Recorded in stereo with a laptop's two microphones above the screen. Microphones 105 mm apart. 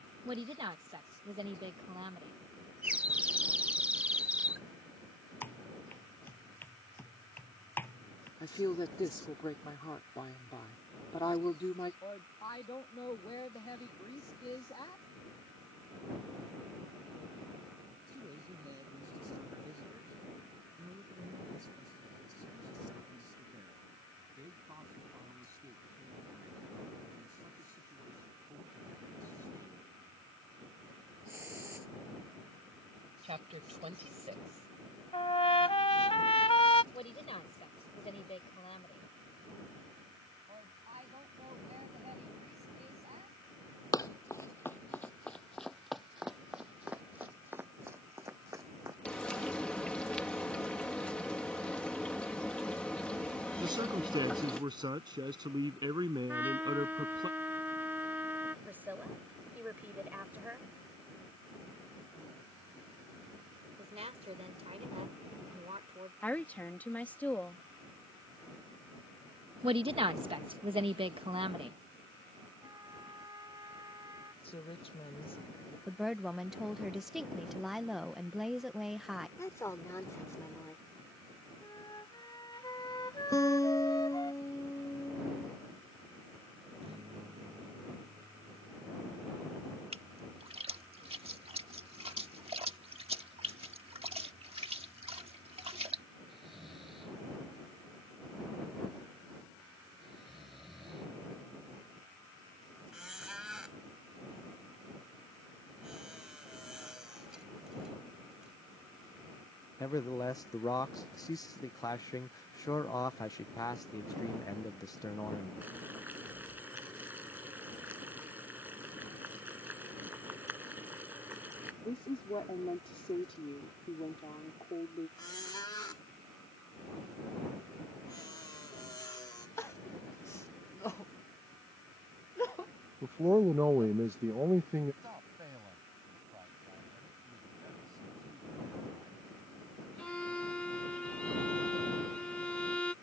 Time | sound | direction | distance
0.2 | a woman speaking | 45° right (ahead or behind) | ?
2.8 | a bird | 15° right (ahead or behind) | ?
5.4 | typing on a keyboard | 20° left (ahead or behind) | ?
8.4 | a woman speaking | 45° left (ahead or behind) | ?
12.0 | a woman speaking | 45° left (ahead or behind) | ?
18.1 | a man speaking | 35° right (ahead or behind) | ?
24.4 | a man speaking | 30° right (ahead or behind) | ?
31.3 | a hiss | 20° right (ahead or behind) | ?
33.2 | a woman speaking | 80° right | ?
35.1 | a trumpet | 65° left (ahead or behind) | ?
36.9 | a woman speaking | 70° left (ahead or behind) | ?
40.5 | a woman speaking | 90° right | ?
43.9 | running footsteps | 35° left (ahead or behind) | ?
49.0 | frying | 10° left (ahead or behind) | ?
53.6 | a man speaking | 45° right (ahead or behind) | ?
56.3 | a trumpet | 15° right (ahead or behind) | ?
58.6 | a woman speaking | 15° right (ahead or behind) | ?
63.8 | a woman speaking | 80° right | ?
66.2 | a woman speaking | 15° left (ahead or behind) | ?
69.6 | a woman speaking | 55° right (ahead or behind) | ?
72.6 | a trumpet | 35° right (ahead or behind) | ?
74.4 | a woman speaking | 60° left (ahead or behind) | ?
75.9 | a woman speaking | 5° right (ahead or behind) | ?
79.4 | a woman speaking | 30° left (ahead or behind) | ?
81.6 | a flute | 40° left (ahead or behind) | ?
83.3 | a guitar | 30° left (ahead or behind) | ?
86.8 | a guitar | 70° right (ahead or behind) | ?
89.9 | a splash | 70° right (ahead or behind) | ?
96.3 | snoring | centre (ahead or behind) | ?
102.9 | a squeak | 5° right (ahead or behind) | ?
109.8 | a man speaking | 35° left (ahead or behind) | ?
115.6 | boiling | 20° right (ahead or behind) | ?
121.8 | a woman speaking | 65° left (ahead or behind) | ?
125.2 | a squeak | 40° left (ahead or behind) | ?
129.6 | crying | 25° left (ahead or behind) | ?
133.0 | a man speaking | 25° right (ahead or behind) | ?
135.0 | a man speaking | 35° right (ahead or behind) | ?
140.0 | a violin | 10° left (ahead or behind) | ?